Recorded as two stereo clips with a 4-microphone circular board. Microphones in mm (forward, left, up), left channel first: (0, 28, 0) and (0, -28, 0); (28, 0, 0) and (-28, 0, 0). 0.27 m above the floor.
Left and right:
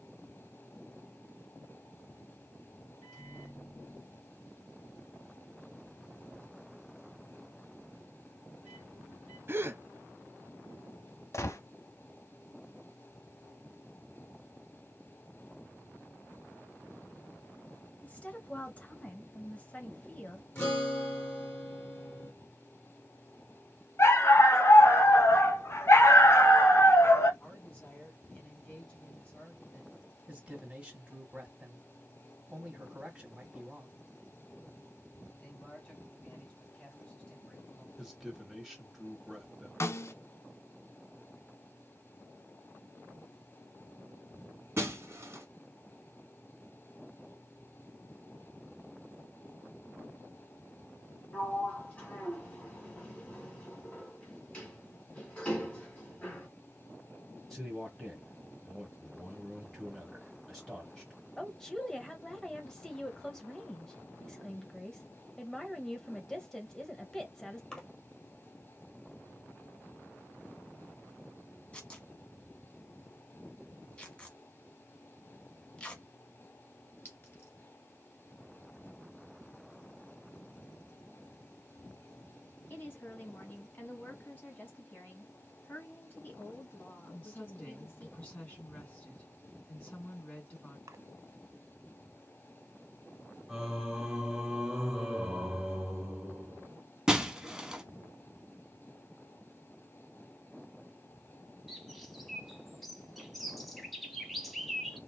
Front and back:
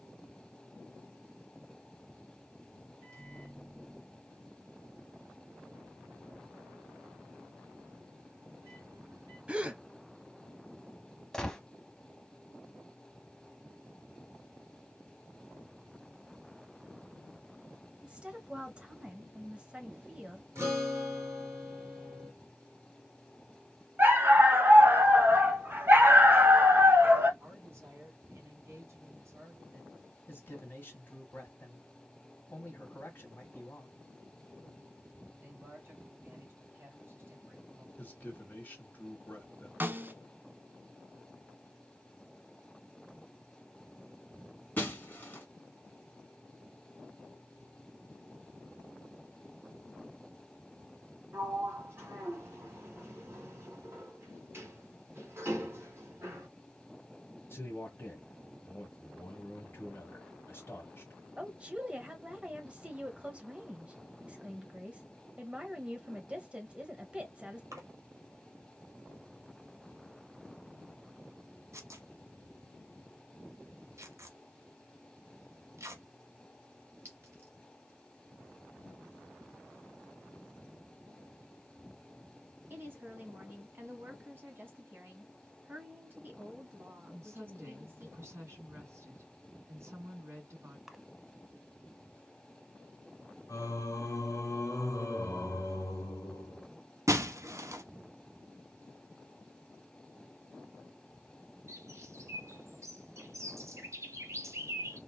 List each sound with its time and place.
3.0 s a microwave: 160° left, 2 m
9.5 s a gasp: 115° right, 0.6 m
11.3 s a gunshot: 80° left, 0.7 m
18.0 s a woman speaking: 130° left, 1.0 m
20.6 s a guitar: 145° left, 2.5 m
24.0 s a dog barking: 130° left, 1.0 m
27.4 s a woman speaking: 150° left, 2.5 m
30.3 s a man speaking: 35° right, 1.9 m
35.4 s a man speaking: 155° left, 2 m
38.0 s a man speaking: 15° right, 1.5 m
39.8 s a snare drum: 130° left, 0.5 m
44.8 s breaking glass: 55° right, 1.5 m
51.3 s a sliding door: 150° left, 2.0 m
57.5 s a man speaking: 5° left, 1.1 m
61.4 s a woman speaking: 160° left, 0.9 m
67.7 s a splash: 165° left, 1.5 m
71.7 s tearing paper: 160° left, 1.0 m
77.0 s a clink: 135° left, 2.5 m
82.7 s a woman speaking: 140° left, 2.0 m
87.1 s a woman speaking: 155° left, 3 m
90.9 s a splash: 95° right, 0.5 m
93.5 s singing: 10° right, 1.5 m
97.1 s breaking glass: 165° right, 0.7 m
101.7 s a bird: straight behind, 0.9 m